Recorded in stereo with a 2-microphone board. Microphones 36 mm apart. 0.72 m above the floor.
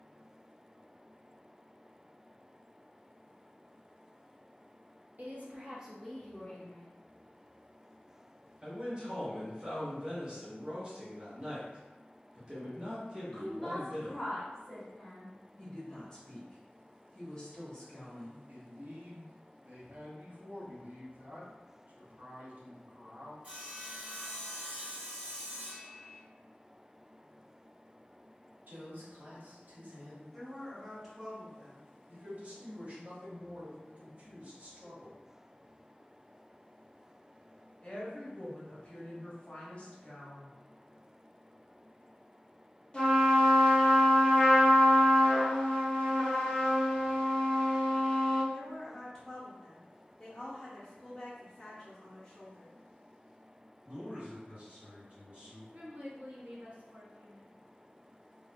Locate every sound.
5.2 s a woman speaking: 50° right (ahead or behind), 0.7 m; by 6.9 s 40° left (ahead or behind), 0.7 m
8.6 s a man speaking: 25° right (ahead or behind), 0.9 m
13.3 s a woman speaking: 5° right (ahead or behind), 1.5 m
15.6 s a woman speaking: 25° left (ahead or behind), 0.9 m
18.5 s a man speaking: 50° right (ahead or behind), 0.7 m
23.4 s sawing: 35° right (ahead or behind), 1.5 m
28.7 s a woman speaking: 65° right (ahead or behind), 1.0 m
30.3 s a woman speaking: 5° right (ahead or behind), 1.0 m
32.1 s a woman speaking: 45° right (ahead or behind), 1.2 m
37.8 s a woman speaking: 40° left (ahead or behind), 0.8 m
42.9 s a trumpet: 25° left (ahead or behind), 0.7 m
48.5 s a woman speaking: 10° left (ahead or behind), 0.6 m
53.8 s a man speaking: 35° right (ahead or behind), 1.7 m
55.7 s a woman speaking: 40° right (ahead or behind), 0.6 m